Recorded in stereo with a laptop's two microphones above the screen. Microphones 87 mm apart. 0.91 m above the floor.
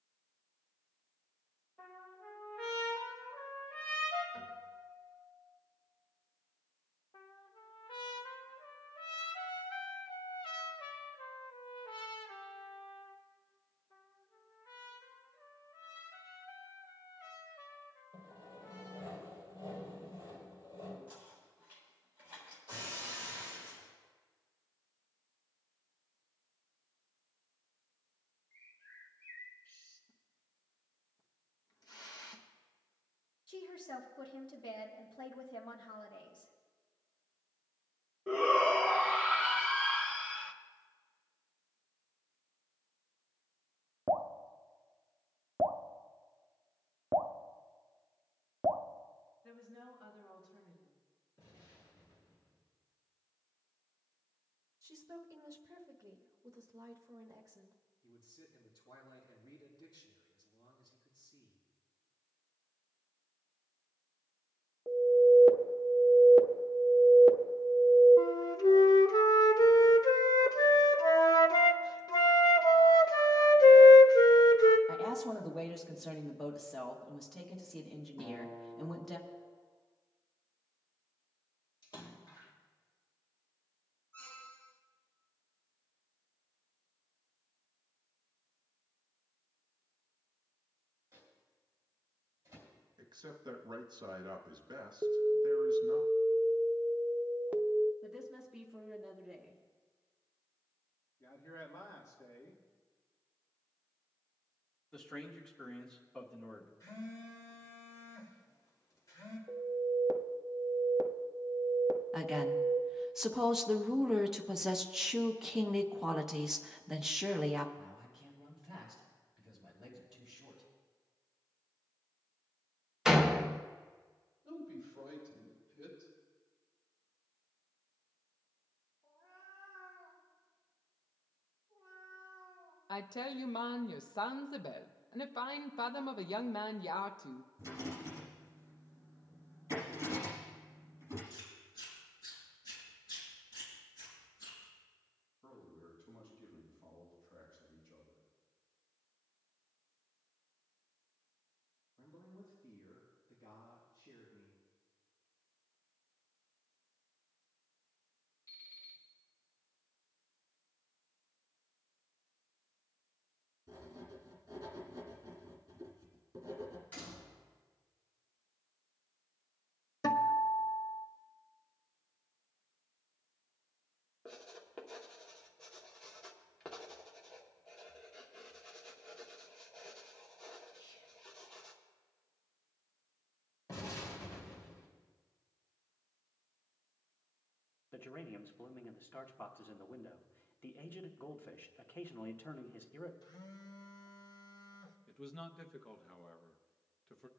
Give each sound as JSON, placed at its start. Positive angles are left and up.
{"t": 1.8, "sound": "a trumpet", "side_deg": 15, "distance_m": 4.0}
{"t": 4.3, "sound": "a guitar", "side_deg": -5, "distance_m": 2.5}
{"t": 7.1, "sound": "a trumpet", "side_deg": 80, "distance_m": 0.8}
{"t": 13.9, "sound": "a trumpet", "side_deg": 60, "distance_m": 2.5}
{"t": 18.1, "sound": "sawing", "side_deg": 65, "distance_m": 5.5}
{"t": 21.1, "sound": "knocking", "side_deg": -20, "distance_m": 3.5}
{"t": 22.7, "sound": "breaking glass", "side_deg": -25, "distance_m": 6.0}
{"t": 28.5, "sound": "a bird", "side_deg": 25, "distance_m": 0.9}
{"t": 30.1, "sound": "a splash", "side_deg": 50, "distance_m": 1.0}
{"t": 33.5, "sound": "a woman speaking", "side_deg": 75, "distance_m": 1.5}
{"t": 38.3, "sound": "a shout", "side_deg": 10, "distance_m": 1.1}
{"t": 44.1, "sound": "dripping", "side_deg": -45, "distance_m": 0.6}
{"t": 49.4, "sound": "a woman speaking", "side_deg": 10, "distance_m": 4.5}
{"t": 51.4, "sound": "an explosion", "side_deg": 35, "distance_m": 4.0}
{"t": 54.8, "sound": "a woman speaking", "side_deg": -40, "distance_m": 1.0}
{"t": 58.0, "sound": "a man speaking", "side_deg": 60, "distance_m": 3.5}
{"t": 64.9, "sound": "an alarm", "side_deg": 0, "distance_m": 0.9}
{"t": 68.2, "sound": "a flute", "side_deg": 50, "distance_m": 0.6}
{"t": 74.9, "sound": "a woman speaking", "side_deg": 0, "distance_m": 1.2}
{"t": 78.2, "sound": "a guitar", "side_deg": -30, "distance_m": 5.0}
{"t": 81.8, "sound": "a splash", "side_deg": 65, "distance_m": 2.0}
{"t": 84.1, "sound": "a squeak", "side_deg": 20, "distance_m": 0.8}
{"t": 91.1, "sound": "a microwave", "side_deg": -35, "distance_m": 3.0}
{"t": 93.0, "sound": "a man speaking", "side_deg": -60, "distance_m": 1.0}
{"t": 95.0, "sound": "an alarm", "side_deg": -20, "distance_m": 0.5}
{"t": 98.0, "sound": "a woman speaking", "side_deg": -10, "distance_m": 1.0}
{"t": 101.2, "sound": "a man speaking", "side_deg": 35, "distance_m": 1.6}
{"t": 104.9, "sound": "a man speaking", "side_deg": 10, "distance_m": 1.2}
{"t": 106.8, "sound": "a phone buzzing", "side_deg": 45, "distance_m": 2.5}
{"t": 109.5, "sound": "an alarm", "side_deg": -45, "distance_m": 0.7}
{"t": 112.1, "sound": "a woman speaking", "side_deg": -5, "distance_m": 0.7}
{"t": 117.8, "sound": "a man speaking", "side_deg": -5, "distance_m": 4.5}
{"t": 123.0, "sound": "a door slam", "side_deg": -5, "distance_m": 0.5}
{"t": 124.4, "sound": "a woman speaking", "side_deg": -15, "distance_m": 5.5}
{"t": 129.0, "sound": "a cat meowing", "side_deg": 55, "distance_m": 5.0}
{"t": 132.9, "sound": "a woman speaking", "side_deg": 60, "distance_m": 0.5}
{"t": 137.6, "sound": "a rattle", "side_deg": -40, "distance_m": 6.0}
{"t": 141.3, "sound": "chewing", "side_deg": 55, "distance_m": 6.5}
{"t": 145.4, "sound": "a man speaking", "side_deg": 25, "distance_m": 5.5}
{"t": 152.0, "sound": "a man speaking", "side_deg": 60, "distance_m": 4.0}
{"t": 158.5, "sound": "an alarm clock", "side_deg": 40, "distance_m": 3.0}
{"t": 163.7, "sound": "writing", "side_deg": -50, "distance_m": 2.0}
{"t": 166.9, "sound": "a door slam", "side_deg": 20, "distance_m": 5.5}
{"t": 170.0, "sound": "a guitar", "side_deg": 50, "distance_m": 0.5}
{"t": 174.2, "sound": "writing", "side_deg": 10, "distance_m": 1.0}
{"t": 180.7, "sound": "whispering", "side_deg": 65, "distance_m": 1.1}
{"t": 183.7, "sound": "an explosion", "side_deg": 45, "distance_m": 2.0}
{"t": 187.9, "sound": "a man speaking", "side_deg": 25, "distance_m": 1.0}
{"t": 193.2, "sound": "a phone buzzing", "side_deg": 55, "distance_m": 0.7}
{"t": 195.1, "sound": "a man speaking", "side_deg": 5, "distance_m": 0.6}